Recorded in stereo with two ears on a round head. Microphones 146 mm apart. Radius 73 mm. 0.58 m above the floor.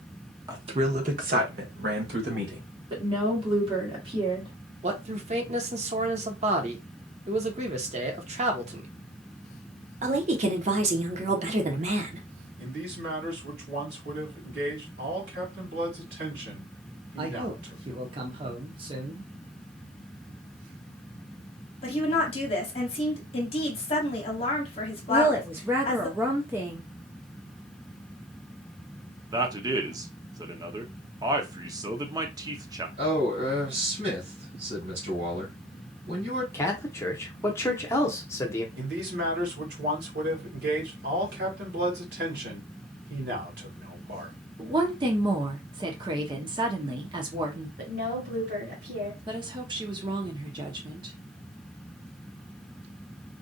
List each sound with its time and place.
0.5 s a man speaking: 20° right (ahead or behind), 0.7 m; by 2.7 s 75° right (ahead or behind), 2.5 m
2.9 s a woman speaking: 30° right (ahead or behind), 1.3 m
4.8 s a man speaking: 40° right (ahead or behind), 0.9 m
10.0 s a woman speaking: 45° right (ahead or behind), 0.9 m
12.6 s a man speaking: 70° right (ahead or behind), 2.5 m
17.2 s a man speaking: 30° right (ahead or behind), 0.8 m
21.8 s a woman speaking: 35° left (ahead or behind), 1.4 m
25.1 s a woman speaking: 15° right (ahead or behind), 0.6 m
29.3 s a man speaking: 25° right (ahead or behind), 0.6 m
33.0 s a man speaking: 45° right (ahead or behind), 3 m
36.5 s a man speaking: 15° left (ahead or behind), 0.8 m
38.8 s a man speaking: 70° right (ahead or behind), 1.7 m
44.6 s a woman speaking: 25° right (ahead or behind), 0.7 m
47.8 s a woman speaking: 65° right (ahead or behind), 2.0 m
49.3 s a woman speaking: 30° right (ahead or behind), 0.7 m